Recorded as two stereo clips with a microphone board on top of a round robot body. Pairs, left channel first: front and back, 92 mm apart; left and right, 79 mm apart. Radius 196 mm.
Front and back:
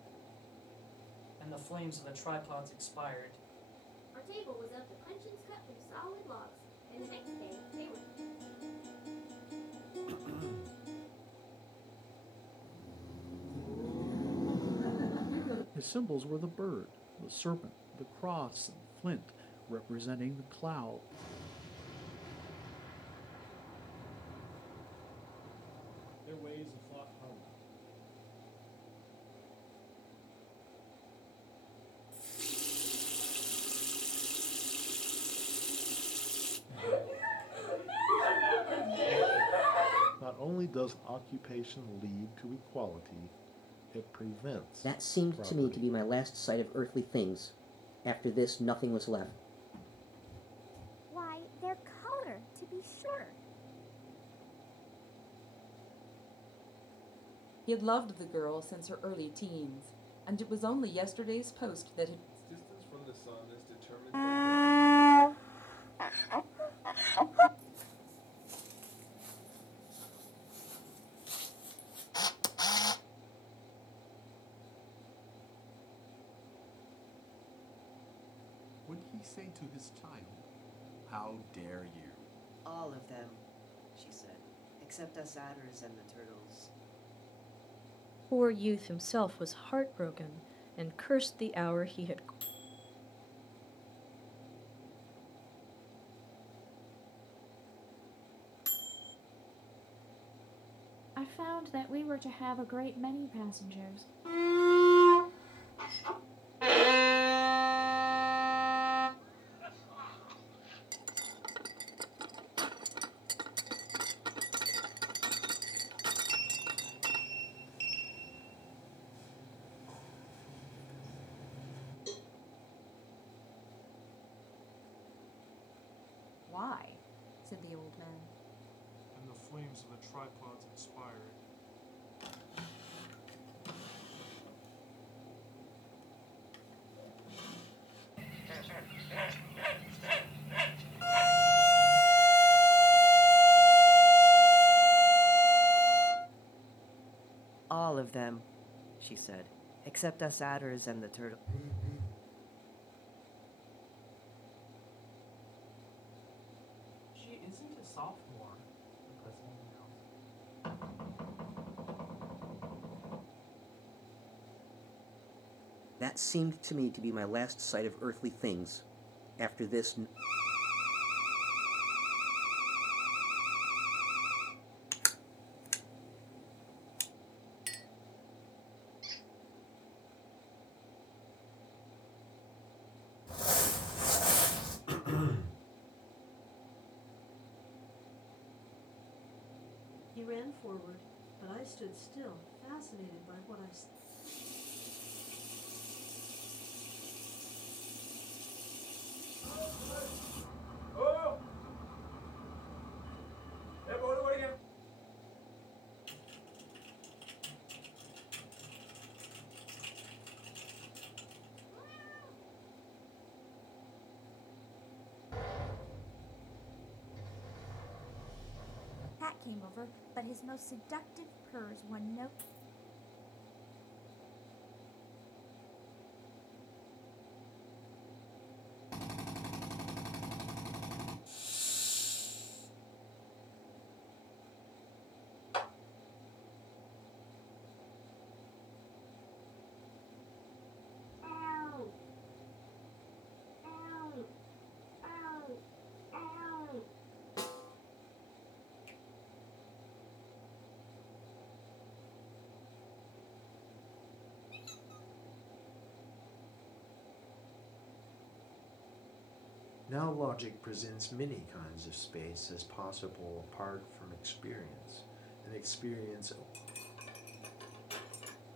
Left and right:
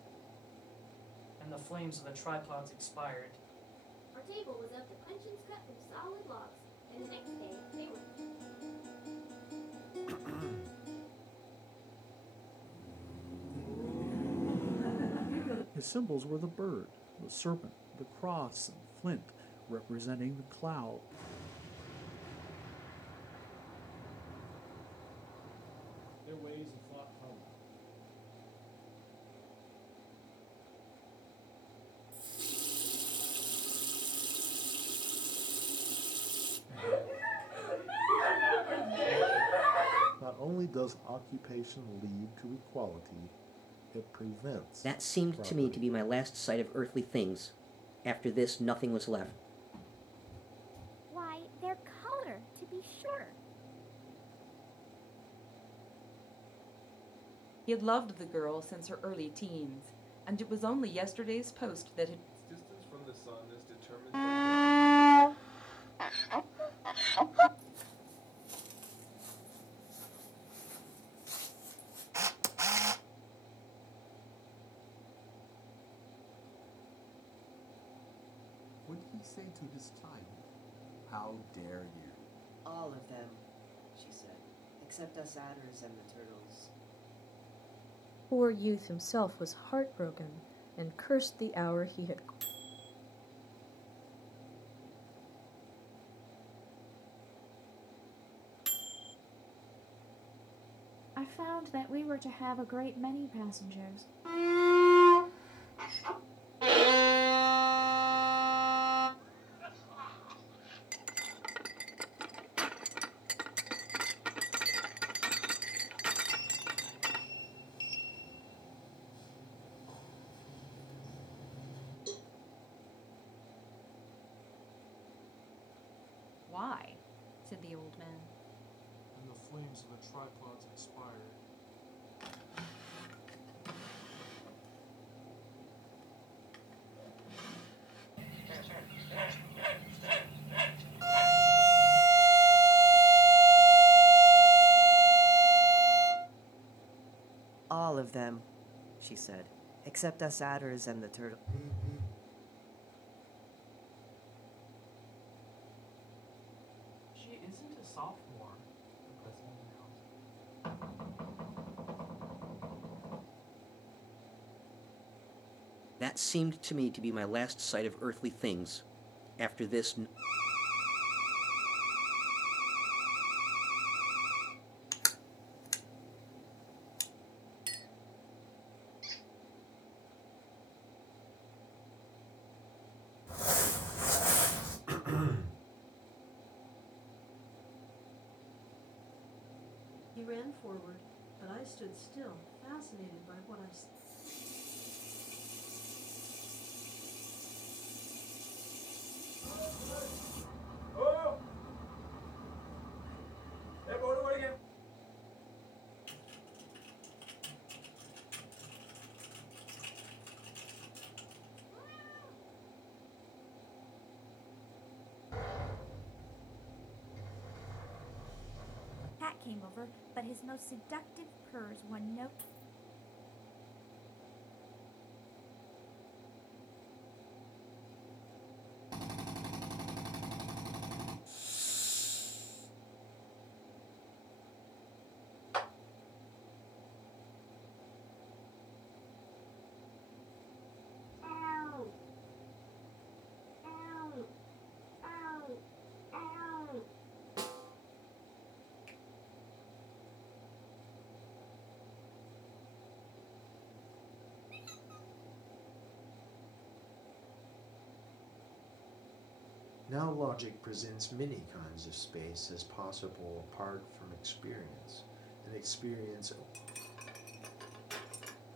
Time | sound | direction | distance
1.4 | a man speaking | 15° left | 3.5 m
4.1 | a woman speaking | 55° left | 4.5 m
7.0 | a guitar | 10° left | 5.5 m
10.1 | throat clearing | 175° left | 0.5 m
12.7 | laughter | 35° left | 0.9 m
15.8 | a man speaking | 120° right | 0.7 m
21.1 | an explosion | 35° left | 2.5 m
26.2 | a man speaking | 60° right | 3.5 m
32.1 | a running tap | 85° right | 1.1 m
36.7 | a giggle | 15° left | 2 m
40.2 | a man speaking | 75° right | 1.2 m
44.8 | a man speaking | straight ahead | 0.8 m
49.2 | a cupboard door | 15° left | 6 m
51.1 | a woman speaking | 40° right | 0.6 m
57.7 | a woman speaking | 15° left | 1.5 m
62.3 | a man speaking | 20° right | 2.5 m
64.1 | a shout | 25° left | 0.6 m
67.6 | footsteps | 125° right | 1.8 m
72.1 | a camera shutter | 40° right | 0.6 m
78.9 | a man speaking | 95° left | 1.6 m
82.7 | a man speaking | 95° right | 2.5 m
88.3 | a woman speaking | 80° left | 0.8 m
92.4 | a microwave | straight ahead | 1.7 m
98.7 | a microwave | 10° right | 0.8 m
101.2 | a woman speaking | 120° right | 1.1 m
104.2 | a shout | 10° right | 4 m
106.6 | a violin | 105° right | 0.9 m
109.2 | a cough | 5° left | 5.5 m
110.9 | cutlery clinking | 165° right | 0.5 m
116.3 | a sliding door | 65° left | 1.9 m
122.1 | a cowbell | 65° right | 3.5 m
126.5 | a woman speaking | 20° left | 1.3 m
129.2 | a man speaking | 65° left | 2 m
132.2 | a drawer | 10° left | 1.0 m
138.2 | a bird | 90° right | 0.5 m
141.0 | a violin | 60° right | 0.7 m
147.7 | a man speaking | 55° right | 0.7 m
151.5 | a phone buzzing | 10° left | 5 m
157.2 | a woman speaking | 10° left | 7 m
160.6 | knocking | 35° left | 5 m
166.0 | a man speaking | 175° right | 0.8 m
170.2 | an alarm | 40° left | 4.5 m
174.9 | crushing | 55° left | 1.0 m
177.7 | a clink | 90° right | 1.6 m
179.0 | a squeak | 130° right | 0.5 m
183.3 | crumpling | 30° left | 3 m
184.9 | throat clearing | 25° right | 4 m
190.2 | a woman speaking | 10° left | 5 m
193.9 | a running tap | 40° left | 4.5 m
199.4 | a shout | 50° left | 6 m
206.1 | typing on a keyboard | 30° left | 6 m
211.7 | a cat meowing | 30° left | 3.5 m
215.3 | a sliding door | 40° left | 4.5 m
219.2 | a woman speaking | 40° left | 1.1 m
222.4 | a dropped coin | 15° left | 7 m
228.9 | a drill | 60° right | 4 m
231.3 | a hiss | 30° left | 2.5 m
235.5 | a clap | 15° left | 4 m
241.1 | a cat meowing | 5° left | 4 m
247.4 | a snare drum | 50° right | 1.4 m
248.9 | a finger snap | 5° right | 3.5 m
254.5 | a squeak | 20° right | 1.6 m
259.9 | a man speaking | 65° right | 2 m
266.5 | cutlery clinking | straight ahead | 2 m